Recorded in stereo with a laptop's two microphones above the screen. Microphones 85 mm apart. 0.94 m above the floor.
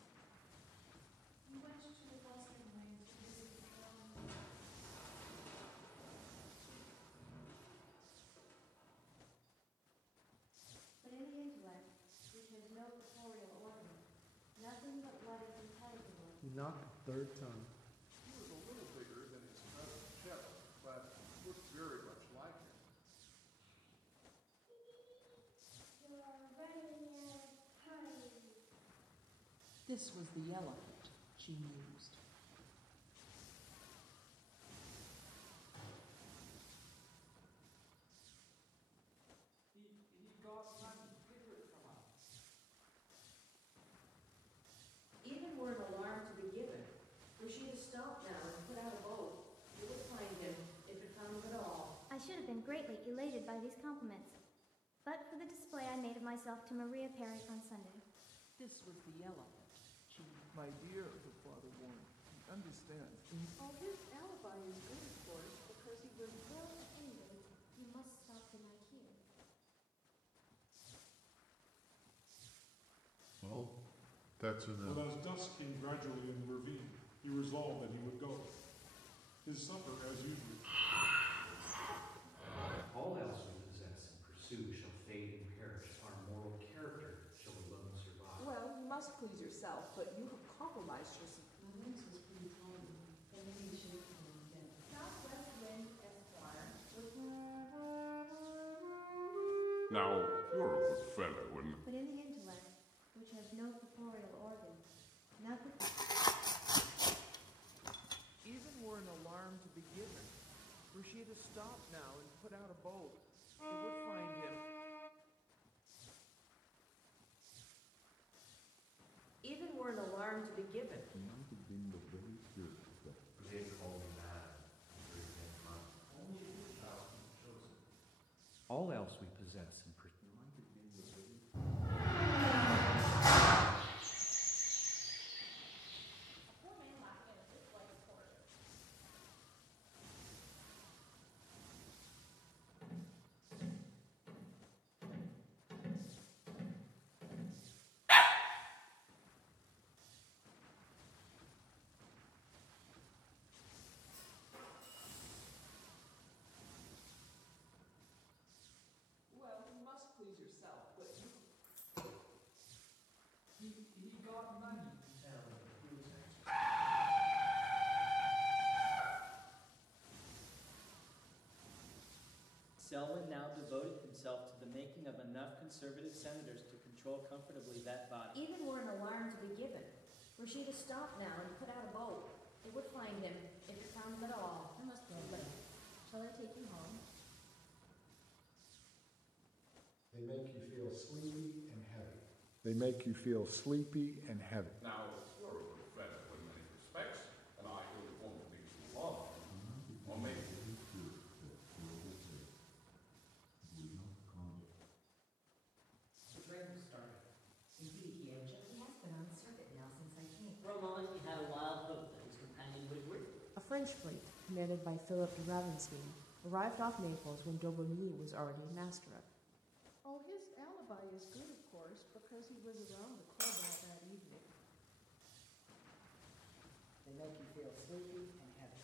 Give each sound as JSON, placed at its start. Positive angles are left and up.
{"t": 1.4, "sound": "a woman speaking", "side_deg": -80, "distance_m": 5.5}
{"t": 4.2, "sound": "crushing", "side_deg": 25, "distance_m": 1.0}
{"t": 11.0, "sound": "a woman speaking", "side_deg": -50, "distance_m": 3.5}
{"t": 16.4, "sound": "a man speaking", "side_deg": 15, "distance_m": 0.8}
{"t": 18.3, "sound": "a man speaking", "side_deg": -45, "distance_m": 2.0}
{"t": 23.6, "sound": "a child speaking", "side_deg": -90, "distance_m": 4.5}
{"t": 29.9, "sound": "a woman speaking", "side_deg": -65, "distance_m": 0.9}
{"t": 35.7, "sound": "a gunshot", "side_deg": 75, "distance_m": 1.8}
{"t": 39.7, "sound": "a man speaking", "side_deg": -40, "distance_m": 3.5}
{"t": 45.2, "sound": "a woman speaking", "side_deg": -80, "distance_m": 4.5}
{"t": 52.1, "sound": "a woman speaking", "side_deg": -5, "distance_m": 0.8}
{"t": 58.6, "sound": "a woman speaking", "side_deg": 20, "distance_m": 1.0}
{"t": 60.5, "sound": "a woman speaking", "side_deg": -40, "distance_m": 0.6}
{"t": 63.6, "sound": "a woman speaking", "side_deg": 0, "distance_m": 1.9}
{"t": 66.4, "sound": "a woman speaking", "side_deg": 55, "distance_m": 1.8}
{"t": 73.4, "sound": "a man speaking", "side_deg": -10, "distance_m": 0.8}
{"t": 74.8, "sound": "a man speaking", "side_deg": 75, "distance_m": 1.5}
{"t": 80.6, "sound": "breathing", "side_deg": -15, "distance_m": 0.7}
{"t": 82.9, "sound": "a man speaking", "side_deg": -15, "distance_m": 3.5}
{"t": 88.4, "sound": "a woman speaking", "side_deg": 40, "distance_m": 1.8}
{"t": 91.6, "sound": "a woman speaking", "side_deg": -75, "distance_m": 5.5}
{"t": 94.9, "sound": "a woman speaking", "side_deg": -5, "distance_m": 2.5}
{"t": 97.2, "sound": "a flute", "side_deg": -60, "distance_m": 0.9}
{"t": 99.9, "sound": "a man speaking", "side_deg": -5, "distance_m": 0.7}
{"t": 101.9, "sound": "a woman speaking", "side_deg": -40, "distance_m": 1.3}
{"t": 105.8, "sound": "tearing paper", "side_deg": 55, "distance_m": 0.5}
{"t": 108.4, "sound": "a woman speaking", "side_deg": -20, "distance_m": 0.8}
{"t": 113.6, "sound": "a violin", "side_deg": 25, "distance_m": 0.5}
{"t": 119.4, "sound": "a woman speaking", "side_deg": 15, "distance_m": 1.9}
{"t": 121.1, "sound": "a man speaking", "side_deg": 70, "distance_m": 0.7}
{"t": 123.4, "sound": "a man speaking", "side_deg": -20, "distance_m": 3.5}
{"t": 126.1, "sound": "a man speaking", "side_deg": -80, "distance_m": 6.0}
{"t": 128.7, "sound": "a man speaking", "side_deg": 20, "distance_m": 0.6}
{"t": 130.2, "sound": "a man speaking", "side_deg": -30, "distance_m": 1.9}
{"t": 131.5, "sound": "a door slam", "side_deg": 50, "distance_m": 2.0}
{"t": 133.7, "sound": "a bird", "side_deg": -5, "distance_m": 3.5}
{"t": 136.5, "sound": "a woman speaking", "side_deg": -75, "distance_m": 1.9}
{"t": 142.8, "sound": "a rattle", "side_deg": -5, "distance_m": 2.0}
{"t": 148.1, "sound": "a dog barking", "side_deg": 15, "distance_m": 0.7}
{"t": 154.1, "sound": "a clunk", "side_deg": -40, "distance_m": 3.5}
{"t": 159.3, "sound": "a woman speaking", "side_deg": -70, "distance_m": 2.5}
{"t": 161.6, "sound": "a dropped coin", "side_deg": 45, "distance_m": 1.5}
{"t": 163.6, "sound": "a man speaking", "side_deg": -80, "distance_m": 4.5}
{"t": 165.0, "sound": "a man speaking", "side_deg": -70, "distance_m": 5.5}
{"t": 166.5, "sound": "a scream", "side_deg": 0, "distance_m": 1.4}
{"t": 172.8, "sound": "a man speaking", "side_deg": -5, "distance_m": 1.9}
{"t": 178.3, "sound": "a woman speaking", "side_deg": 65, "distance_m": 1.4}
{"t": 184.8, "sound": "a woman speaking", "side_deg": -50, "distance_m": 1.2}
{"t": 190.1, "sound": "a man speaking", "side_deg": 5, "distance_m": 4.0}
{"t": 192.6, "sound": "a man speaking", "side_deg": -25, "distance_m": 0.5}
{"t": 194.8, "sound": "a man speaking", "side_deg": -50, "distance_m": 3.5}
{"t": 199.5, "sound": "a man speaking", "side_deg": -70, "distance_m": 5.5}
{"t": 206.3, "sound": "a man speaking", "side_deg": -75, "distance_m": 5.0}
{"t": 208.7, "sound": "a woman speaking", "side_deg": -80, "distance_m": 4.5}
{"t": 210.6, "sound": "a man speaking", "side_deg": -15, "distance_m": 2.5}
{"t": 213.6, "sound": "a woman speaking", "side_deg": -35, "distance_m": 0.6}
{"t": 220.0, "sound": "a woman speaking", "side_deg": 50, "distance_m": 0.9}
{"t": 223.4, "sound": "breaking glass", "side_deg": -35, "distance_m": 1.0}
{"t": 227.1, "sound": "a man speaking", "side_deg": 20, "distance_m": 1.4}